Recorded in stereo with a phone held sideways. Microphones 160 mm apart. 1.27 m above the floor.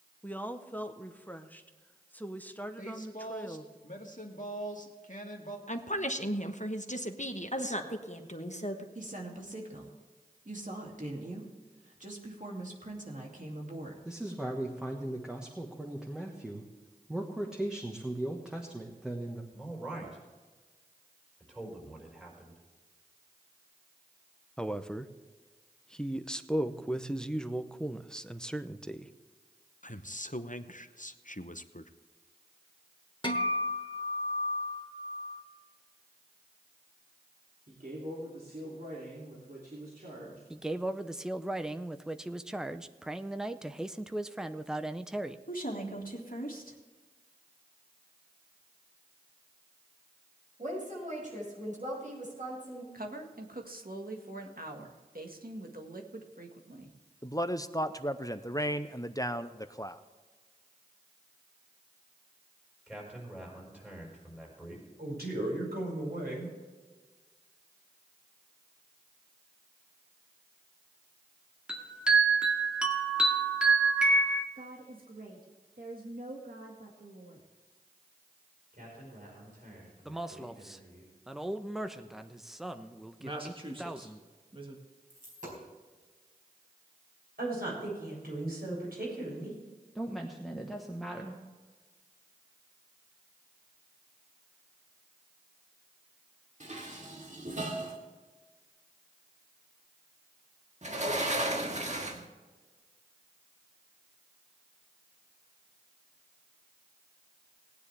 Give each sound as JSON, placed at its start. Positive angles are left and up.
{"t": 0.2, "sound": "a woman speaking", "side_deg": 10, "distance_m": 0.9}
{"t": 2.8, "sound": "a woman speaking", "side_deg": 55, "distance_m": 1.9}
{"t": 5.7, "sound": "a woman speaking", "side_deg": 50, "distance_m": 1.0}
{"t": 7.5, "sound": "a woman speaking", "side_deg": 45, "distance_m": 1.3}
{"t": 8.9, "sound": "a woman speaking", "side_deg": -55, "distance_m": 2.5}
{"t": 14.1, "sound": "a man speaking", "side_deg": -5, "distance_m": 1.3}
{"t": 19.5, "sound": "a man speaking", "side_deg": -5, "distance_m": 5.0}
{"t": 24.6, "sound": "a man speaking", "side_deg": 5, "distance_m": 0.7}
{"t": 29.8, "sound": "a man speaking", "side_deg": 55, "distance_m": 0.7}
{"t": 33.2, "sound": "a guitar", "side_deg": 30, "distance_m": 1.3}
{"t": 37.7, "sound": "a man speaking", "side_deg": -70, "distance_m": 3.0}
{"t": 40.5, "sound": "a man speaking", "side_deg": -5, "distance_m": 0.6}
{"t": 45.5, "sound": "a woman speaking", "side_deg": 60, "distance_m": 2.0}
{"t": 50.6, "sound": "a woman speaking", "side_deg": -50, "distance_m": 6.5}
{"t": 52.9, "sound": "a woman speaking", "side_deg": -65, "distance_m": 1.7}
{"t": 57.2, "sound": "a man speaking", "side_deg": 20, "distance_m": 0.6}
{"t": 62.9, "sound": "a man speaking", "side_deg": -10, "distance_m": 5.5}
{"t": 65.0, "sound": "a man speaking", "side_deg": -85, "distance_m": 5.5}
{"t": 71.7, "sound": "a chime", "side_deg": -5, "distance_m": 1.8}
{"t": 74.5, "sound": "a woman speaking", "side_deg": -65, "distance_m": 1.8}
{"t": 78.7, "sound": "a man speaking", "side_deg": -65, "distance_m": 4.5}
{"t": 80.0, "sound": "a man speaking", "side_deg": -5, "distance_m": 0.8}
{"t": 83.2, "sound": "a woman speaking", "side_deg": -35, "distance_m": 1.6}
{"t": 85.1, "sound": "a dropped coin", "side_deg": -60, "distance_m": 4.5}
{"t": 87.4, "sound": "a woman speaking", "side_deg": -70, "distance_m": 7.5}
{"t": 90.0, "sound": "a woman speaking", "side_deg": 0, "distance_m": 1.1}
{"t": 96.6, "sound": "dishes clattering", "side_deg": -50, "distance_m": 2.0}
{"t": 100.8, "sound": "a sliding door", "side_deg": -45, "distance_m": 1.4}